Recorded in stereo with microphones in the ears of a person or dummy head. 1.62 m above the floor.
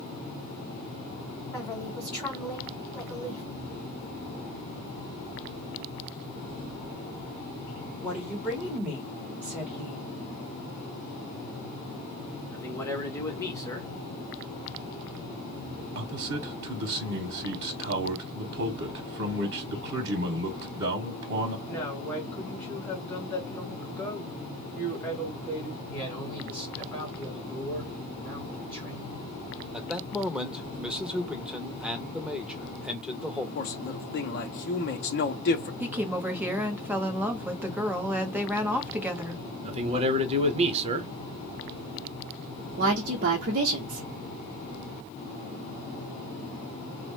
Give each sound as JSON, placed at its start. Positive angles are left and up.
{"t": 1.5, "sound": "a woman speaking", "side_deg": 5, "distance_m": 1.9}
{"t": 8.0, "sound": "a woman speaking", "side_deg": -5, "distance_m": 1.8}
{"t": 12.5, "sound": "a man speaking", "side_deg": 15, "distance_m": 0.9}
{"t": 15.9, "sound": "a man speaking", "side_deg": -60, "distance_m": 0.9}
{"t": 21.7, "sound": "a woman speaking", "side_deg": 5, "distance_m": 1.6}
{"t": 25.9, "sound": "a man speaking", "side_deg": 10, "distance_m": 1.9}
{"t": 29.7, "sound": "a man speaking", "side_deg": -5, "distance_m": 0.6}
{"t": 33.5, "sound": "a man speaking", "side_deg": 45, "distance_m": 0.6}
{"t": 35.8, "sound": "a woman speaking", "side_deg": -10, "distance_m": 0.8}
{"t": 39.6, "sound": "a man speaking", "side_deg": -30, "distance_m": 0.8}
{"t": 42.8, "sound": "a woman speaking", "side_deg": -50, "distance_m": 0.7}